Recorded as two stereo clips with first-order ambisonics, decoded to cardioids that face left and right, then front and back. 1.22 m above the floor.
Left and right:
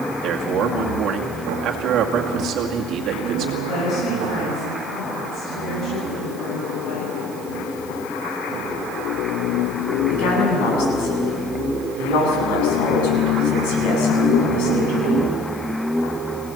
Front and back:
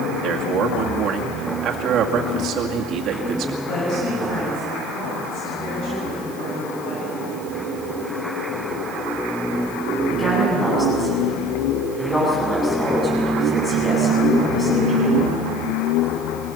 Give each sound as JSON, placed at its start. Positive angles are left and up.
{"t": 0.2, "sound": "a man speaking", "azimuth_deg": -135, "distance_m": 2.5}
{"t": 3.6, "sound": "a woman speaking", "azimuth_deg": 35, "distance_m": 9.0}
{"t": 10.1, "sound": "a woman speaking", "azimuth_deg": 80, "distance_m": 9.0}